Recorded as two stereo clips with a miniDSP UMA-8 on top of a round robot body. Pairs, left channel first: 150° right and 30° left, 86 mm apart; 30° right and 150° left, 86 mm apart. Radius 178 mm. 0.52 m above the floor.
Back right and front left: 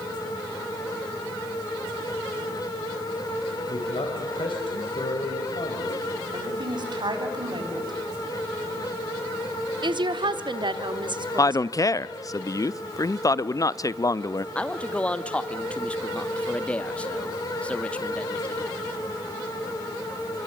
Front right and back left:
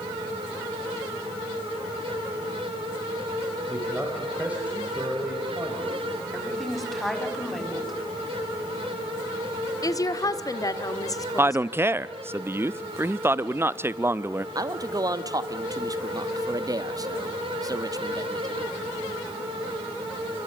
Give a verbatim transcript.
Is your husband at home, Missus Wilson? I don't care, said the youth, for he thought it would not take long to learn. I want to go on talking to Miss Grimont for a day or so, Sir Richmond and Miss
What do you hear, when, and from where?
3.7 s a man speaking: 135° right, 4 m
6.3 s a woman speaking: 60° left, 6 m
9.8 s a woman speaking: 15° left, 1.7 m
11.4 s a man speaking: 165° right, 0.8 m
14.6 s a man speaking: 140° left, 1.4 m